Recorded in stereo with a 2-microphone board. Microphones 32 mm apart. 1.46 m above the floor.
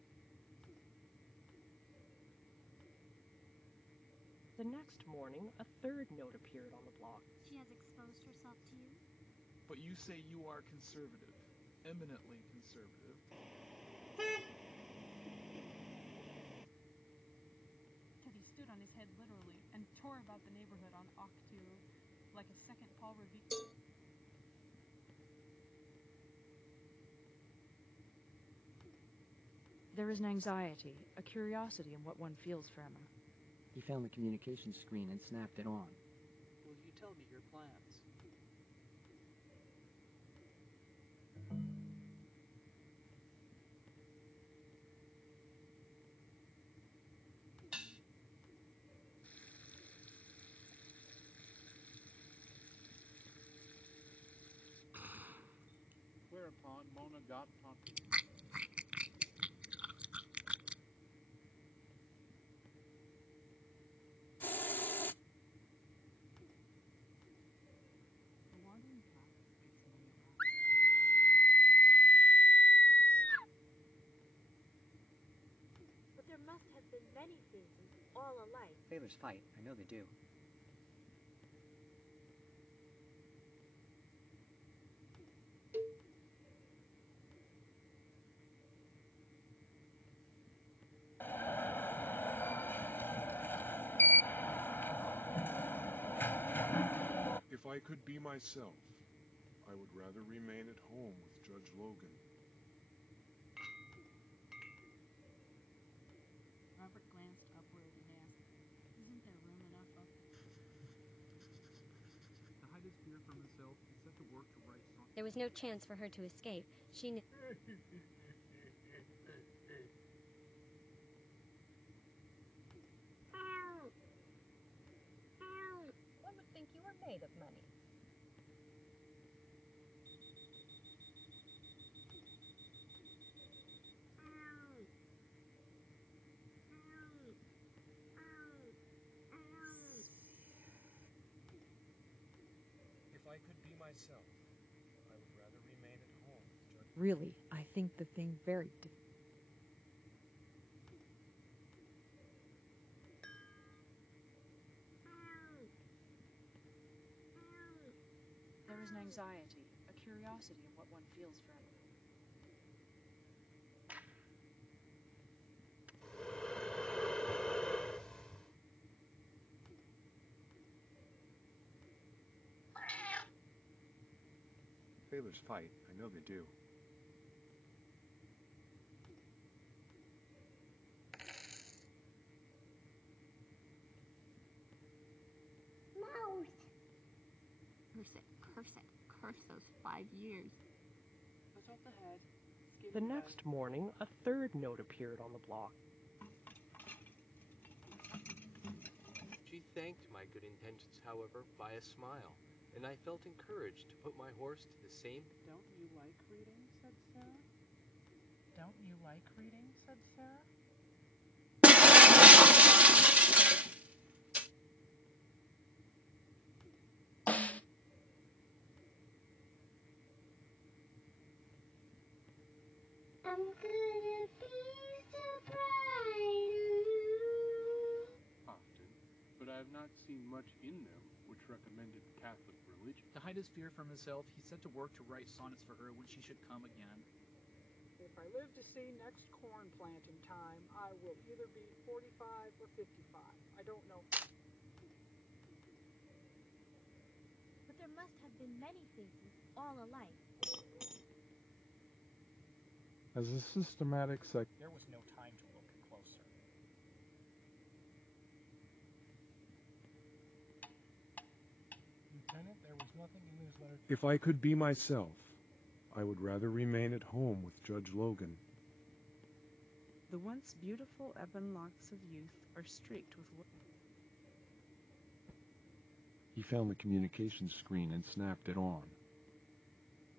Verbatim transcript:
The next morning, a third note appeared on the block. She has exposed herself to you? But you say you are conservative. Eminently conservative. Teddy stood on his head literally and tore about the neighborhood on Octu like a second Paul Revere. There is an anxiety, a curiosity in what one feels for Emma. He found the communication screen and snapped it on. Will you tell me your plans? Whereupon Mona got on. But there must have been many faces, all alike. Sailors fight, I know they do. If I could be myself, I would rather remain at home with Judge Logan. Robert glanced upward and asked, "Isn't there room enough up there?" To hide his fear from himself, he set to work to write songs. There was no chance for her to escape. She knew. Help! Help! One would think you were made of money. Help! Help! Help! Help! If I could be myself, I would rather remain at home with Judge... Really, I think the thing very difficult. There is an anxiety, a curiosity in what one feels for Emma. Sailors fight, I know they do. Mouse! Curse it, curse it, curse those five years. Put up the head. The the next head. morning, a third note appeared on the block. She thanked my good intentions, however, by a smile, and I felt encouraged to put my horse to the same... Don't you like reading? Said Sarah. Don't you like reading? Said Sarah. I'm gonna be so bright. Often, but I have not seen much in them which recommended Catholic religion. To hide his fear from himself, he set to work to write sonnets for her when she should come again. If I live to see next corn planting time, I will either be forty-five or fifty-five. I don't know. But there must have been many faces, all alike. As a systematic sec... There was no time to look closer. Lieutenant, there was nothing in this letter... If I could be myself, I would rather remain at home with Judge Logan. The once beautiful ebon locks of youth are streaked with... He found the communications screen and snapped it on.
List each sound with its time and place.
4.6 s a woman speaking: 25° left (ahead or behind)
7.4 s a woman speaking: 5° right (ahead or behind)
9.7 s a man speaking: 25° left (ahead or behind)
13.3 s a car horn: 5° right (ahead or behind)
18.2 s a woman speaking: 55° left (ahead or behind)
23.5 s a cowbell: 5° right (ahead or behind)
29.9 s a woman speaking: 50° left (ahead or behind)
33.8 s a man speaking: 75° right (ahead or behind)
36.6 s a woman speaking: 20° right (ahead or behind)
41.4 s a ringtone: 15° right (ahead or behind)
47.7 s dishes clattering: 30° right (ahead or behind)
49.2 s frying: 45° left (ahead or behind)
54.9 s a gunshot: 65° right (ahead or behind)
56.3 s a man speaking: 50° left (ahead or behind)
57.9 s chewing: 35° right (ahead or behind)
64.4 s a hiss: 85° left
68.5 s a woman speaking: 75° left (ahead or behind)
70.4 s a scream: 40° left (ahead or behind)
76.2 s a woman speaking: 70° left (ahead or behind)
78.9 s a man speaking: 40° right (ahead or behind)
85.7 s a cowbell: 80° right
91.2 s an alarm: 85° left
97.5 s a man speaking: 35° right (ahead or behind)
103.6 s a clink: 20° right (ahead or behind)
106.8 s a woman speaking: 65° left (ahead or behind)
110.3 s writing: 5° right (ahead or behind)
112.6 s a man speaking: 15° left (ahead or behind)
115.2 s a woman speaking: 10° left (ahead or behind)
117.3 s laughter: 65° left (ahead or behind)
123.2 s a cat meowing: 55° right (ahead or behind)
126.2 s a woman speaking: 5° right (ahead or behind)
130.1 s an alarm clock: 75° left (ahead or behind)
134.0 s a cat meowing: 5° right (ahead or behind)
139.6 s whispering: 70° right (ahead or behind)
143.1 s a man speaking: 15° right (ahead or behind)
147.0 s a woman speaking: 70° right (ahead or behind)
153.2 s a chime: 25° left (ahead or behind)
154.9 s a cat meowing: 30° left (ahead or behind)
158.6 s a woman speaking: 20° right (ahead or behind)
163.9 s a crack: 60° right (ahead or behind)
166.0 s breathing: 20° left (ahead or behind)
172.8 s a cat meowing: 45° left (ahead or behind)
175.1 s a man speaking: 85° right
181.1 s a dropped coin: 5° left (ahead or behind)
185.9 s a child speaking: 15° left (ahead or behind)
187.9 s a woman speaking: 50° right (ahead or behind)
191.6 s a woman speaking: 80° left
192.9 s a woman speaking: 50° right (ahead or behind)
196.2 s a rattle: 80° left
199.5 s a man speaking: 5° left (ahead or behind)
205.4 s a woman speaking: 20° right (ahead or behind)
208.6 s a woman speaking: 50° left (ahead or behind)
211.6 s breaking glass: 50° right (ahead or behind)
217.3 s a snare drum: 45° left (ahead or behind)
223.2 s singing: 30° left (ahead or behind)
228.5 s a man speaking: 55° left (ahead or behind)
233.1 s a man speaking: 15° left (ahead or behind)
238.0 s a woman speaking: 60° left (ahead or behind)
244.1 s a camera shutter: 60° right (ahead or behind)
247.7 s a woman speaking: 35° left (ahead or behind)
250.4 s breaking glass: 15° right (ahead or behind)
253.2 s a man speaking: 75° left (ahead or behind)
254.6 s a man speaking: 85° right
260.6 s cutlery clinking: 60° left (ahead or behind)
262.1 s a man speaking: 75° right (ahead or behind)
263.9 s a man speaking: 75° left (ahead or behind)
270.1 s a woman speaking: 10° left (ahead or behind)
273.5 s a whoosh: 75° right (ahead or behind)
276.4 s a man speaking: 65° right (ahead or behind)